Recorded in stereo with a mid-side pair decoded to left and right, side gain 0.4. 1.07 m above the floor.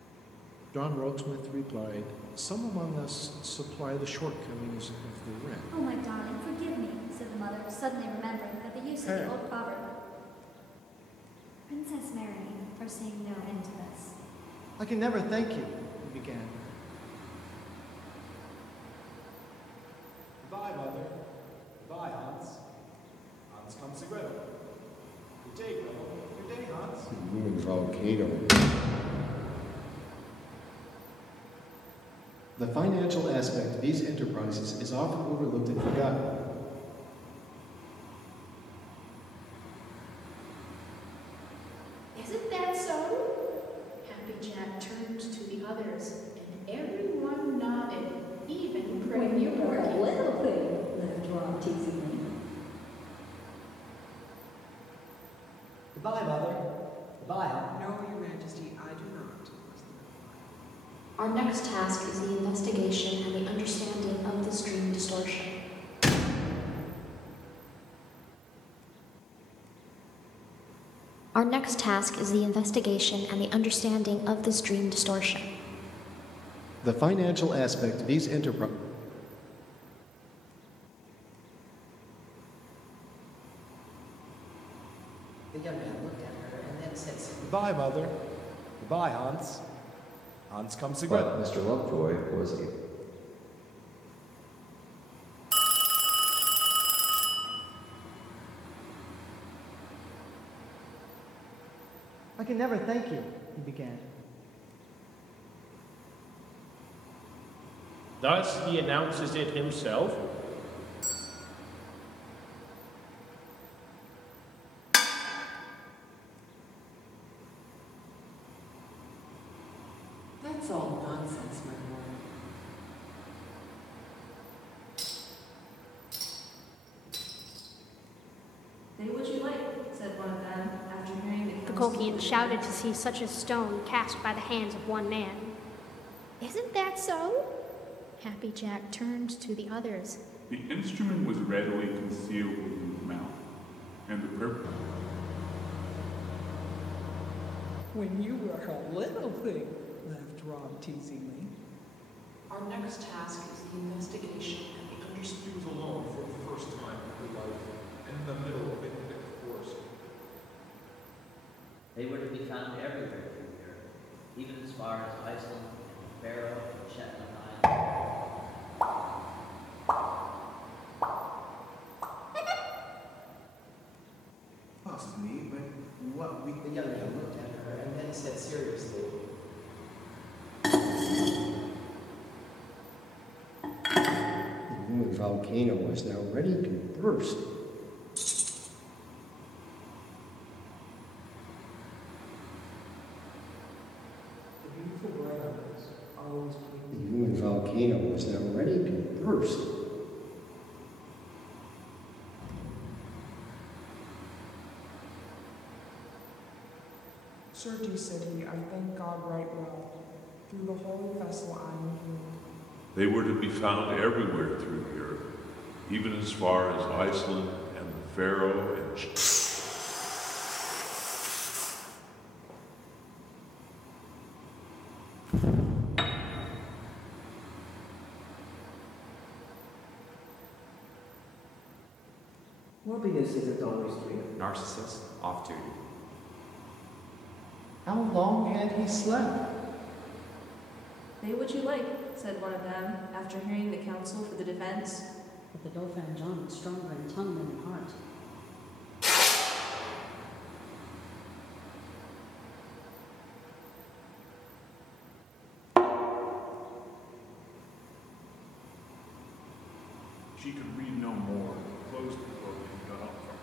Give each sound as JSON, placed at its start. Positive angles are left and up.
{"t": 0.7, "sound": "a man speaking", "azimuth_deg": -15, "distance_m": 0.9}
{"t": 5.7, "sound": "a woman speaking", "azimuth_deg": -55, "distance_m": 1.7}
{"t": 9.0, "sound": "a man speaking", "azimuth_deg": 45, "distance_m": 0.8}
{"t": 11.7, "sound": "a woman speaking", "azimuth_deg": 30, "distance_m": 1.7}
{"t": 14.8, "sound": "a man speaking", "azimuth_deg": -5, "distance_m": 1.0}
{"t": 20.4, "sound": "a man speaking", "azimuth_deg": -25, "distance_m": 2.5}
{"t": 27.1, "sound": "a man speaking", "azimuth_deg": 40, "distance_m": 1.0}
{"t": 28.5, "sound": "a door slam", "azimuth_deg": 5, "distance_m": 1.8}
{"t": 32.6, "sound": "a man speaking", "azimuth_deg": -25, "distance_m": 1.7}
{"t": 35.8, "sound": "a thud", "azimuth_deg": -10, "distance_m": 1.6}
{"t": 42.1, "sound": "a woman speaking", "azimuth_deg": -45, "distance_m": 3.0}
{"t": 49.1, "sound": "a woman speaking", "azimuth_deg": 55, "distance_m": 2.5}
{"t": 56.0, "sound": "a man speaking", "azimuth_deg": -40, "distance_m": 3.0}
{"t": 57.7, "sound": "a woman speaking", "azimuth_deg": 30, "distance_m": 1.7}
{"t": 61.2, "sound": "a woman speaking", "azimuth_deg": 45, "distance_m": 3.0}
{"t": 66.0, "sound": "a door slam", "azimuth_deg": 30, "distance_m": 2.0}
{"t": 71.3, "sound": "a woman speaking", "azimuth_deg": 50, "distance_m": 0.6}
{"t": 76.8, "sound": "a man speaking", "azimuth_deg": 15, "distance_m": 0.7}
{"t": 85.5, "sound": "a woman speaking", "azimuth_deg": 10, "distance_m": 3.0}
{"t": 87.4, "sound": "a man speaking", "azimuth_deg": -40, "distance_m": 0.7}
{"t": 91.1, "sound": "a man speaking", "azimuth_deg": -40, "distance_m": 0.8}
{"t": 95.5, "sound": "a phone ringing", "azimuth_deg": -20, "distance_m": 0.9}
{"t": 102.4, "sound": "a man speaking", "azimuth_deg": -40, "distance_m": 0.6}
{"t": 108.2, "sound": "a man speaking", "azimuth_deg": -55, "distance_m": 1.0}
{"t": 111.0, "sound": "a bell", "azimuth_deg": 0, "distance_m": 3.0}
{"t": 114.9, "sound": "dishes clattering", "azimuth_deg": 45, "distance_m": 0.8}
{"t": 120.4, "sound": "a woman speaking", "azimuth_deg": -5, "distance_m": 2.5}
{"t": 125.0, "sound": "a clink", "azimuth_deg": -55, "distance_m": 2.5}
{"t": 129.0, "sound": "a woman speaking", "azimuth_deg": -60, "distance_m": 2.5}
{"t": 131.7, "sound": "a woman speaking", "azimuth_deg": 45, "distance_m": 0.6}
{"t": 136.4, "sound": "a woman speaking", "azimuth_deg": -45, "distance_m": 0.6}
{"t": 140.5, "sound": "a man speaking", "azimuth_deg": -10, "distance_m": 1.7}
{"t": 144.6, "sound": "a microwave", "azimuth_deg": 45, "distance_m": 0.5}
{"t": 147.9, "sound": "a woman speaking", "azimuth_deg": 30, "distance_m": 1.0}
{"t": 152.5, "sound": "a woman speaking", "azimuth_deg": -40, "distance_m": 2.5}
{"t": 155.4, "sound": "a man speaking", "azimuth_deg": 15, "distance_m": 3.0}
{"t": 161.9, "sound": "a man speaking", "azimuth_deg": 30, "distance_m": 1.9}
{"t": 167.6, "sound": "a pop", "azimuth_deg": -10, "distance_m": 1.6}
{"t": 172.3, "sound": "a giggle", "azimuth_deg": -5, "distance_m": 1.5}
{"t": 174.8, "sound": "a man speaking", "azimuth_deg": 15, "distance_m": 1.4}
{"t": 176.6, "sound": "a woman speaking", "azimuth_deg": 40, "distance_m": 2.5}
{"t": 180.6, "sound": "dishes clattering", "azimuth_deg": 5, "distance_m": 1.1}
{"t": 184.7, "sound": "a man speaking", "azimuth_deg": -25, "distance_m": 1.2}
{"t": 188.2, "sound": "keys jangling", "azimuth_deg": -10, "distance_m": 0.9}
{"t": 194.6, "sound": "a woman speaking", "azimuth_deg": -50, "distance_m": 2.0}
{"t": 196.9, "sound": "a man speaking", "azimuth_deg": -5, "distance_m": 2.0}
{"t": 202.4, "sound": "an explosion", "azimuth_deg": 60, "distance_m": 0.8}
{"t": 207.5, "sound": "a woman speaking", "azimuth_deg": 40, "distance_m": 1.8}
{"t": 213.0, "sound": "a man speaking", "azimuth_deg": -15, "distance_m": 1.4}
{"t": 219.2, "sound": "breathing", "azimuth_deg": 15, "distance_m": 0.7}
{"t": 226.0, "sound": "a piano", "azimuth_deg": 10, "distance_m": 0.8}
{"t": 232.8, "sound": "a man speaking", "azimuth_deg": 65, "distance_m": 1.1}
{"t": 234.4, "sound": "a man speaking", "azimuth_deg": -50, "distance_m": 1.4}
{"t": 237.9, "sound": "a woman speaking", "azimuth_deg": -45, "distance_m": 1.5}
{"t": 241.2, "sound": "a woman speaking", "azimuth_deg": 0, "distance_m": 1.9}
{"t": 245.5, "sound": "a woman speaking", "azimuth_deg": 10, "distance_m": 0.9}
{"t": 249.0, "sound": "tearing paper", "azimuth_deg": 50, "distance_m": 1.7}
{"t": 255.8, "sound": "a thud", "azimuth_deg": -35, "distance_m": 1.2}
{"t": 260.4, "sound": "a man speaking", "azimuth_deg": 60, "distance_m": 1.4}